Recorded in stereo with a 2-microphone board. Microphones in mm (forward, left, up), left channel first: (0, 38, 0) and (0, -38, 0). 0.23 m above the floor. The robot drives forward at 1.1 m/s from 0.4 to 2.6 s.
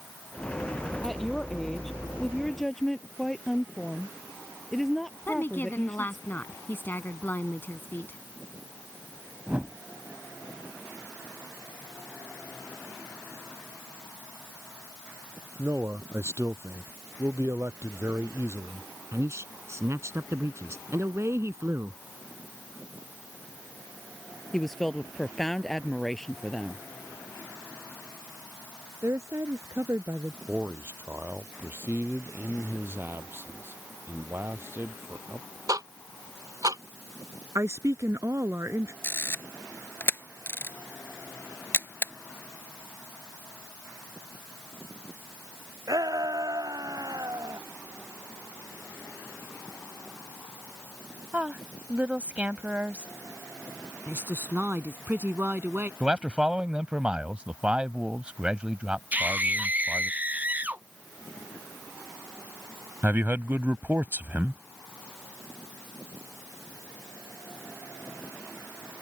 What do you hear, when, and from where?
1.0 s a woman speaking: 5° left (ahead or behind)
5.3 s a woman speaking: 25° left (ahead or behind)
9.5 s a whoosh: 20° right (ahead or behind)
15.6 s a man speaking: 40° right (ahead or behind)
19.1 s a man speaking: 40° right (ahead or behind)
24.5 s a woman speaking: 5° left (ahead or behind)
29.0 s a woman speaking: 40° right (ahead or behind)
30.5 s a man speaking: 30° right (ahead or behind)
35.7 s ticking: 55° right (ahead or behind)
37.5 s a woman speaking: 40° right (ahead or behind)
39.0 s a camera shutter: 30° left (ahead or behind)
45.9 s a shout: 50° right (ahead or behind)
51.3 s a woman speaking: 20° right (ahead or behind)
54.1 s a woman speaking: 25° right (ahead or behind)
56.0 s a man speaking: 15° right (ahead or behind)
59.1 s a scream: 20° right (ahead or behind)
63.0 s a man speaking: 25° right (ahead or behind)